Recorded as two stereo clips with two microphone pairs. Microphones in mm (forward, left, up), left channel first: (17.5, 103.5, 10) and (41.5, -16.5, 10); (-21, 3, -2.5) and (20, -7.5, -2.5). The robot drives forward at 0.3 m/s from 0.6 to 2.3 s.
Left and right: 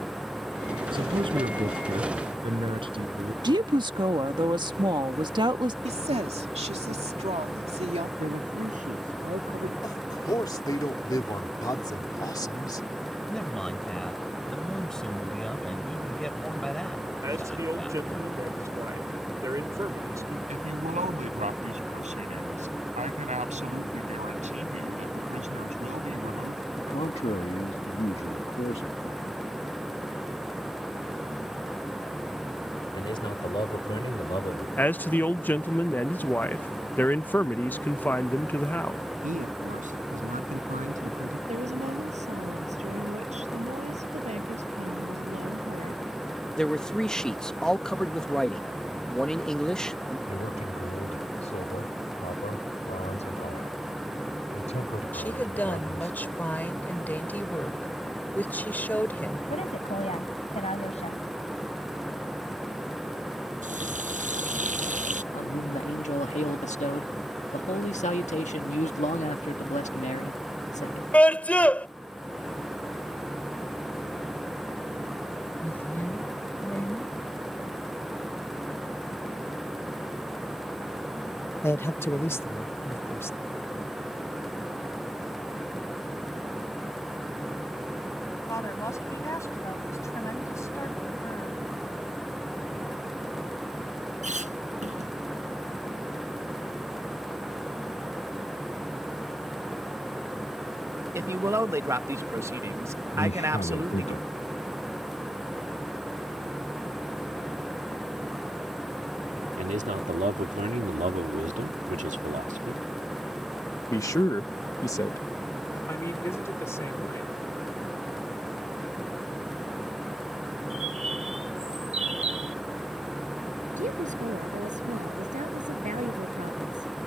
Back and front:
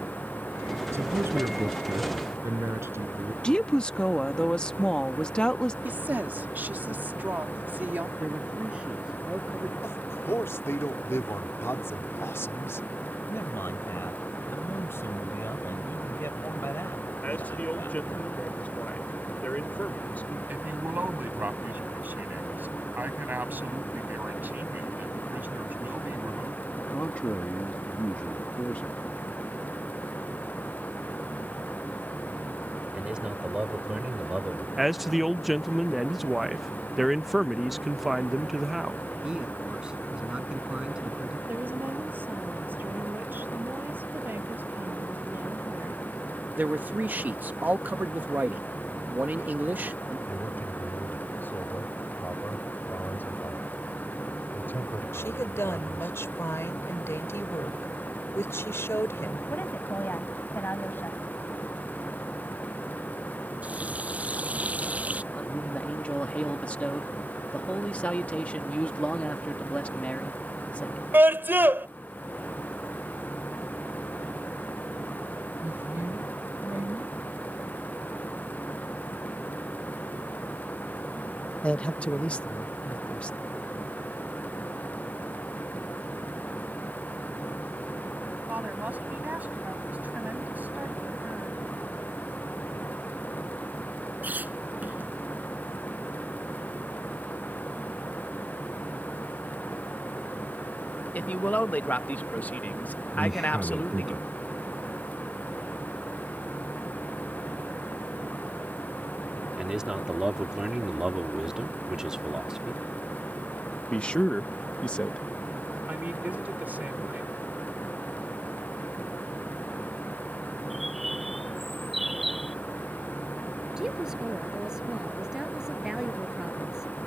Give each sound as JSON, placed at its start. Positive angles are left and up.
{"t": 0.9, "sound": "a man speaking", "azimuth_deg": -30}
{"t": 3.4, "sound": "a woman speaking", "azimuth_deg": -130}
{"t": 5.8, "sound": "a woman speaking", "azimuth_deg": -50}
{"t": 8.2, "sound": "a man speaking", "azimuth_deg": -80}
{"t": 9.8, "sound": "a man speaking", "azimuth_deg": 160}
{"t": 13.3, "sound": "a man speaking", "azimuth_deg": -175}
{"t": 17.2, "sound": "a man speaking", "azimuth_deg": -145}
{"t": 20.5, "sound": "a woman speaking", "azimuth_deg": -55}
{"t": 26.8, "sound": "a man speaking", "azimuth_deg": 120}
{"t": 32.9, "sound": "a man speaking", "azimuth_deg": 50}
{"t": 34.8, "sound": "a man speaking", "azimuth_deg": 65}
{"t": 39.2, "sound": "a man speaking", "azimuth_deg": -80}
{"t": 41.5, "sound": "a woman speaking", "azimuth_deg": -55}
{"t": 46.6, "sound": "a man speaking", "azimuth_deg": 20}
{"t": 50.3, "sound": "a man speaking", "azimuth_deg": 125}
{"t": 55.1, "sound": "a woman speaking", "azimuth_deg": 175}
{"t": 59.5, "sound": "a woman speaking", "azimuth_deg": 130}
{"t": 63.6, "sound": "a running tap", "azimuth_deg": -70}
{"t": 65.3, "sound": "a man speaking", "azimuth_deg": 110}
{"t": 71.1, "sound": "a scream", "azimuth_deg": 25}
{"t": 75.6, "sound": "a woman speaking", "azimuth_deg": 30}
{"t": 81.6, "sound": "a man speaking", "azimuth_deg": 145}
{"t": 88.5, "sound": "a woman speaking", "azimuth_deg": 35}
{"t": 94.2, "sound": "a squeak", "azimuth_deg": -60}
{"t": 101.2, "sound": "a woman speaking", "azimuth_deg": -145}
{"t": 103.1, "sound": "a man speaking", "azimuth_deg": 70}
{"t": 109.6, "sound": "a man speaking", "azimuth_deg": -85}
{"t": 113.9, "sound": "a man speaking", "azimuth_deg": 135}
{"t": 115.9, "sound": "a man speaking", "azimuth_deg": 35}
{"t": 120.7, "sound": "a bird", "azimuth_deg": -100}
{"t": 123.8, "sound": "a woman speaking", "azimuth_deg": -90}